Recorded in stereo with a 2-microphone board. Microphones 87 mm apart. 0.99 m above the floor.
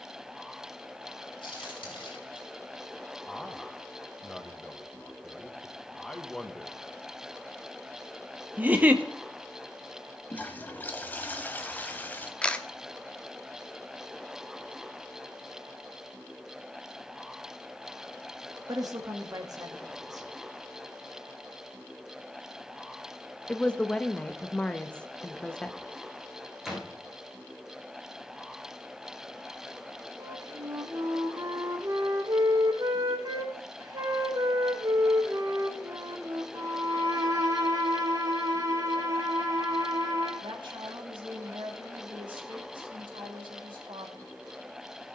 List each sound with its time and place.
1.4 s a crack: 70° left (ahead or behind), 3 m
3.3 s a man speaking: 5° left (ahead or behind), 0.8 m
8.6 s a giggle: 20° right (ahead or behind), 0.7 m
10.3 s a toilet flushing: 20° left (ahead or behind), 0.9 m
12.4 s a camera shutter: 15° left (ahead or behind), 0.7 m
18.7 s a woman speaking: 50° right (ahead or behind), 1.3 m
23.5 s a woman speaking: 10° left (ahead or behind), 0.7 m
26.6 s a door slam: 5° right (ahead or behind), 2.5 m
30.2 s a flute: 50° right (ahead or behind), 1.2 m
36.5 s a violin: 40° right (ahead or behind), 2.5 m
40.4 s a woman speaking: 75° right (ahead or behind), 2 m